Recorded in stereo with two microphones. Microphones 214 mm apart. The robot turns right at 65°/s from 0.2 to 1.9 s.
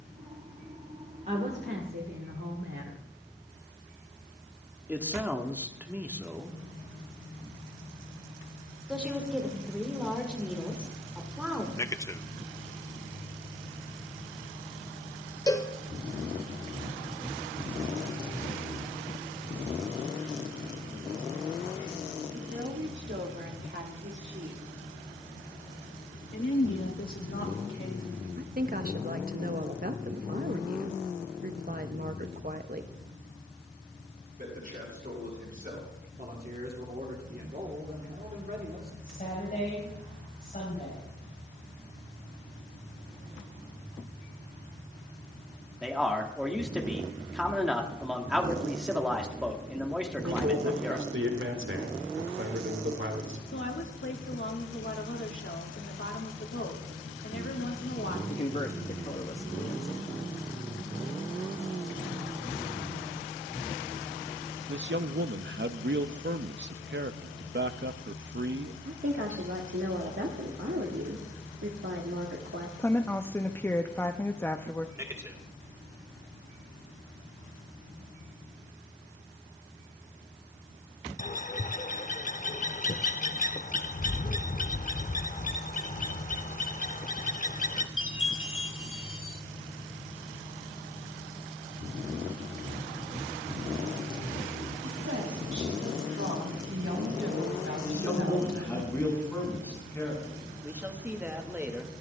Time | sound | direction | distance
1.3 | a woman speaking | 145° right | 2.0 m
4.9 | a man speaking | 10° right (ahead or behind) | 1.5 m
8.9 | a woman speaking | 5° right (ahead or behind) | 2 m
11.8 | a man speaking | 15° left (ahead or behind) | 0.5 m
15.5 | a cowbell | 20° left (ahead or behind) | 1.3 m
22.3 | a woman speaking | 55° right (ahead or behind) | 2.5 m
26.3 | a woman speaking | 75° left (ahead or behind) | 3 m
28.4 | a woman speaking | 45° right (ahead or behind) | 0.9 m
34.4 | a man speaking | 45° right (ahead or behind) | 9 m
36.2 | a man speaking | 45° right (ahead or behind) | 2 m
39.0 | a woman speaking | 40° left (ahead or behind) | 3.5 m
45.8 | a man speaking | 5° right (ahead or behind) | 1.8 m
50.2 | a man speaking | 65° right (ahead or behind) | 2 m
53.5 | a woman speaking | 70° left (ahead or behind) | 2.5 m
58.3 | a man speaking | 35° left (ahead or behind) | 0.9 m
64.7 | a man speaking | 60° right (ahead or behind) | 0.6 m
68.8 | a woman speaking | 70° right (ahead or behind) | 1.7 m
72.8 | a woman speaking | 10° left (ahead or behind) | 0.6 m
75.0 | a man speaking | 15° right (ahead or behind) | 2.5 m
81.2 | a bird | 40° left (ahead or behind) | 0.6 m
88.0 | a chime | 75° left (ahead or behind) | 0.9 m
94.8 | a woman speaking | 80° right | 4.5 m
97.8 | a man speaking | 10° left (ahead or behind) | 6.5 m
100.6 | a woman speaking | 10° right (ahead or behind) | 1.5 m